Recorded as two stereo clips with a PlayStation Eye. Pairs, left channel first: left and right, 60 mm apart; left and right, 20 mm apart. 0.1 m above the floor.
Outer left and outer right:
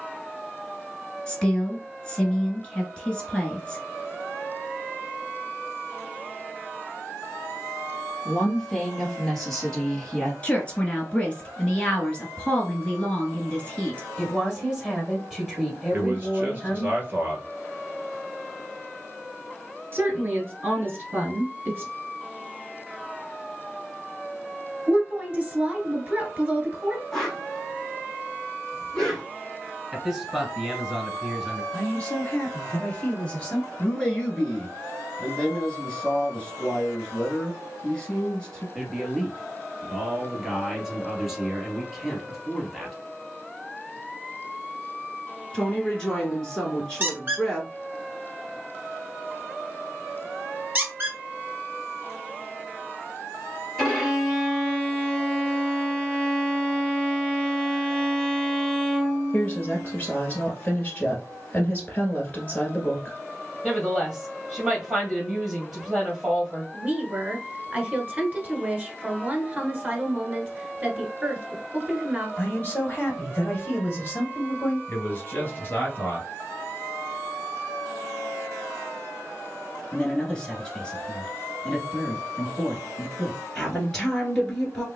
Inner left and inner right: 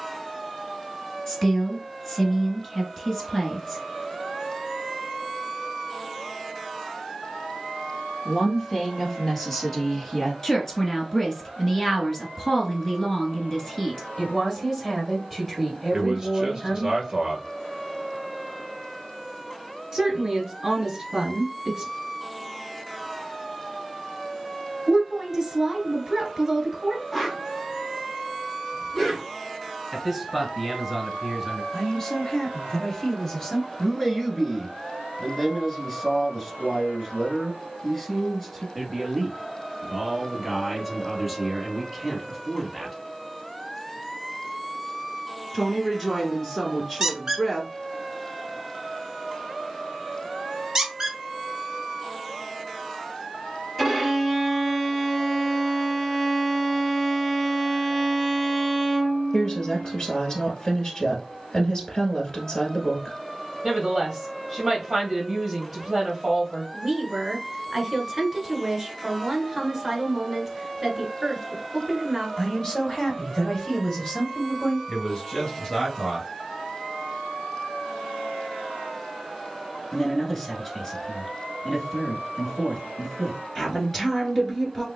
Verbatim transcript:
Still, Simeon kept his place. One thing of necessity yet. Shirts were now brisk, and the hours appallingly long in this heat. It was his habit to treat every boy. It was just as I thought. Certainly it's honest fun. It's... We're going to slide in the brook below the court. At this spot, the Amazon appears under... I am so happy that I feel as if some... Who may you be? And then as he saw the squire's letter, he seems to... There'd be a leak. With all the guides and others here, and we can't afford that. Tony rejoined them somewhat short of breath. Here's his exercise not finished yet, and his pen left inside the book. Nevertheless, she might find it amusing to plan a fall for... We were. I feel tempted to wish, for one homicidal moment, that the earth would open her mouth. I am so happy that I feel as if something were going... It was just as I thought. And then another savage face appeared, and a third, and fourth, and fifth. Haven't time to be a pup.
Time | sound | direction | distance
1.3 | a woman speaking | 15° left (ahead or behind) | 1.3 m
8.2 | a woman speaking | 5° left (ahead or behind) | 1.9 m
10.4 | a woman speaking | 20° left (ahead or behind) | 1.2 m
14.2 | a woman speaking | 10° right (ahead or behind) | 2 m
15.9 | a man speaking | 35° right (ahead or behind) | 1.4 m
19.9 | a woman speaking | 35° right (ahead or behind) | 1.5 m
24.9 | a woman speaking | 20° right (ahead or behind) | 1.3 m
27.1 | a whoosh | 5° left (ahead or behind) | 1.2 m
29.9 | a man speaking | 5° right (ahead or behind) | 1.5 m
31.7 | a man speaking | 20° left (ahead or behind) | 1.6 m
33.8 | a man speaking | 15° left (ahead or behind) | 1.1 m
38.8 | a man speaking | 5° right (ahead or behind) | 1.6 m
45.5 | a woman speaking | 10° left (ahead or behind) | 1.6 m
47.0 | a squeak | 30° right (ahead or behind) | 1.1 m
53.8 | a violin | 5° right (ahead or behind) | 2.5 m
59.3 | a woman speaking | 25° left (ahead or behind) | 1.1 m
63.6 | a woman speaking | 5° right (ahead or behind) | 2.5 m
66.7 | a woman speaking | 25° right (ahead or behind) | 1.2 m
72.4 | a man speaking | 25° left (ahead or behind) | 1.7 m
74.9 | a man speaking | 30° left (ahead or behind) | 1.8 m
79.9 | a man speaking | 15° left (ahead or behind) | 1.2 m
83.5 | a woman speaking | 10° left (ahead or behind) | 1.8 m